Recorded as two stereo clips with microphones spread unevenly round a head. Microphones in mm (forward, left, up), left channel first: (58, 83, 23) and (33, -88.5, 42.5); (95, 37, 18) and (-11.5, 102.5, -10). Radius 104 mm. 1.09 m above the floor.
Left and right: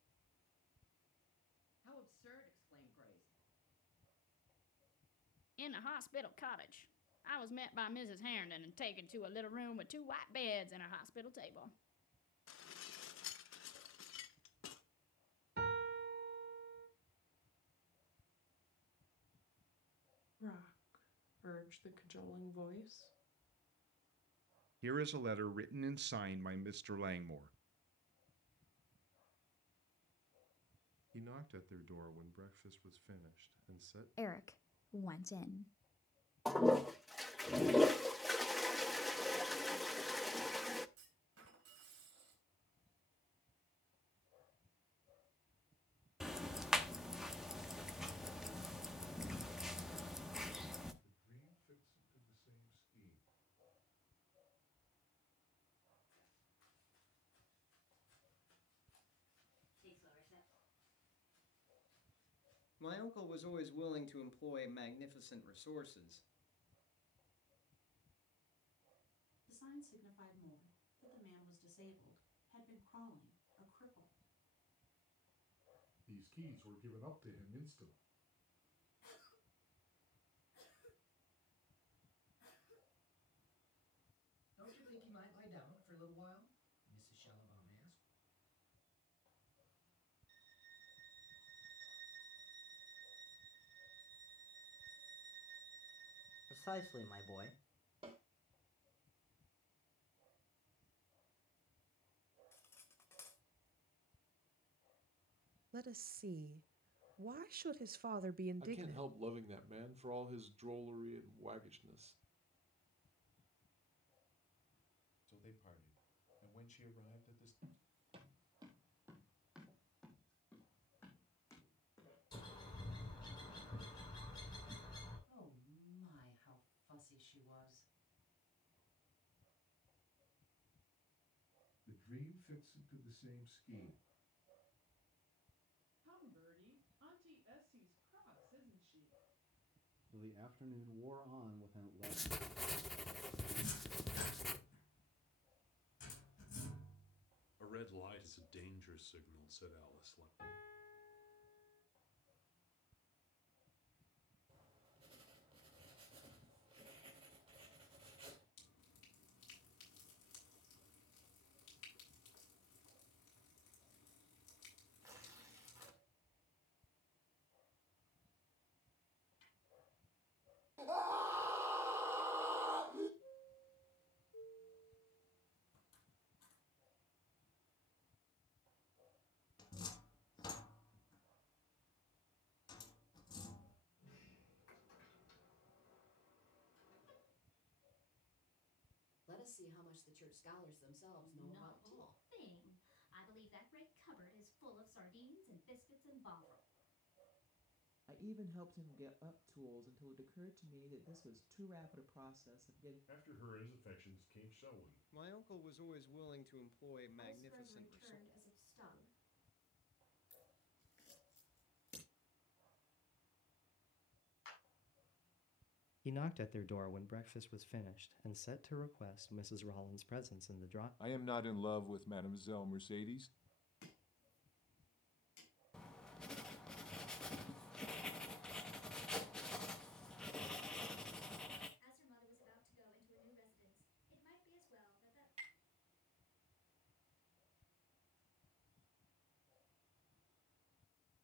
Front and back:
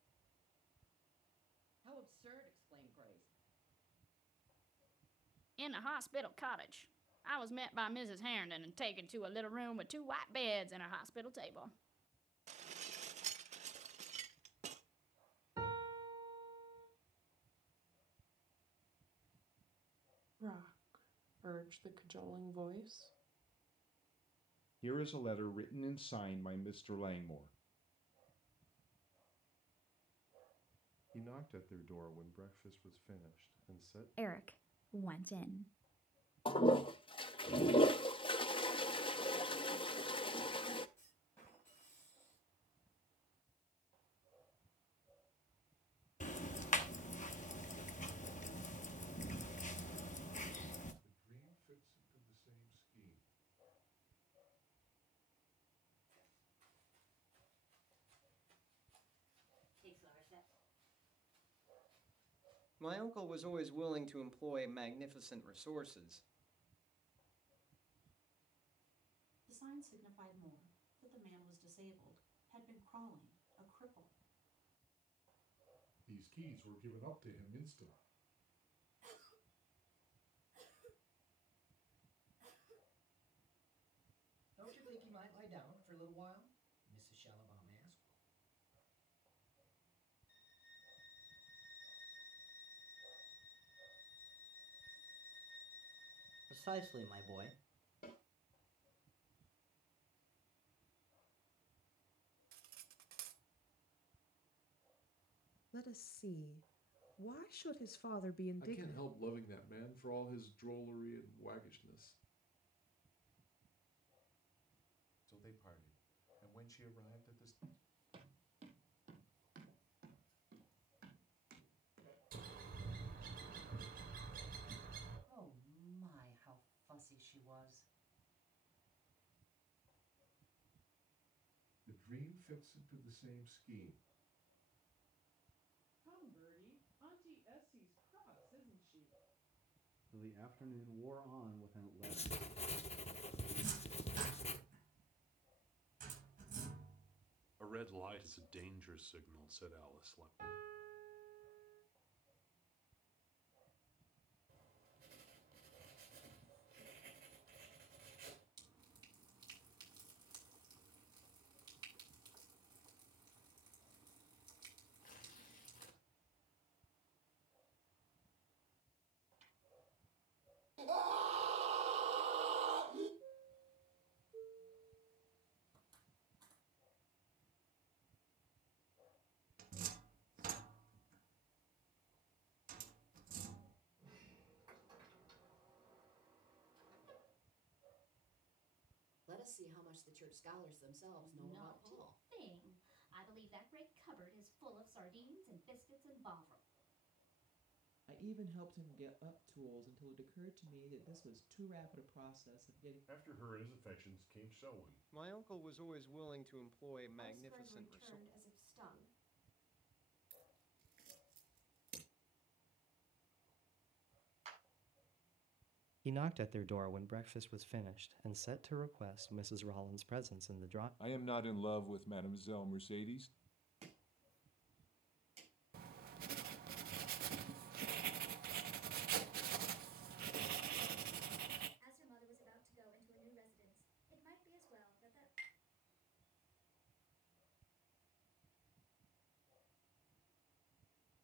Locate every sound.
1.8 s a woman speaking: 100° left, 1.5 m
5.6 s a woman speaking: 65° left, 0.5 m
12.5 s dishes clattering: 110° left, 0.7 m
15.6 s a piano: 135° right, 1.8 m
20.4 s a woman speaking: 100° left, 1.7 m
24.8 s a man speaking: 95° right, 0.7 m
31.1 s a man speaking: 125° right, 0.8 m
34.2 s a woman speaking: 60° left, 0.5 m
36.5 s a toilet flushing: 15° right, 0.5 m
41.0 s a clunk: 110° right, 3 m
46.2 s ticking: 10° right, 1.2 m
51.0 s a man speaking: 115° left, 9 m
56.1 s footsteps: 120° left, 6 m; by 62.6 s 95° left, 8 m
62.8 s a man speaking: 65° left, 1.5 m
69.5 s a woman speaking: 115° left, 7.5 m
76.1 s a man speaking: straight behind, 3.5 m
79.0 s a cough: 130° left, 7 m
84.6 s a man speaking: 110° left, 6.5 m
90.3 s a violin: 70° right, 2.5 m
96.5 s a man speaking: 150° left, 1.1 m
98.0 s a snare drum: 40° right, 3.5 m
102.5 s cutlery clinking: 160° left, 0.8 m
105.7 s a woman speaking: 55° right, 0.6 m
108.6 s a man speaking: 45° right, 1.4 m
115.3 s a man speaking: 35° left, 2.5 m
117.6 s footsteps: 130° right, 1.5 m; by 122.2 s 155° left, 3 m
122.3 s a bird: 155° left, 3.5 m
125.3 s a woman speaking: 80° left, 7.5 m
131.9 s a man speaking: 130° left, 6.5 m
136.0 s a woman speaking: 130° right, 2.5 m
140.1 s a man speaking: 155° right, 0.9 m
142.0 s writing: 10° right, 1.1 m
143.6 s a cupboard door: 135° left, 7.5 m
147.6 s a man speaking: 70° left, 1.6 m
150.4 s a piano: 130° left, 5 m
154.5 s writing: 165° right, 2.5 m
158.6 s dripping: 90° left, 8 m
165.0 s tearing paper: 25° right, 2 m
169.4 s a snare drum: 115° left, 8.5 m
170.8 s a scream: straight behind, 1.4 m
173.2 s a chime: 90° left, 5 m
179.6 s a cupboard door: 150° left, 1.2 m
184.0 s a sliding door: 95° left, 7 m
189.3 s a woman speaking: 135° left, 3.5 m
191.2 s a woman speaking: 100° left, 8 m
198.1 s a woman speaking: 175° right, 0.9 m
203.1 s a man speaking: 60° left, 2 m
205.1 s a man speaking: 55° left, 0.8 m
207.2 s a woman speaking: 100° left, 8.5 m
210.3 s scissors: 160° left, 4.5 m
214.4 s a clap: 115° left, 6.5 m
216.1 s a man speaking: 125° left, 0.5 m
221.0 s a man speaking: 20° left, 0.8 m
223.8 s chopping: 110° left, 7 m
225.7 s writing: 170° left, 0.9 m
231.8 s a woman speaking: 80° left, 9 m
235.4 s tapping: 160° right, 4 m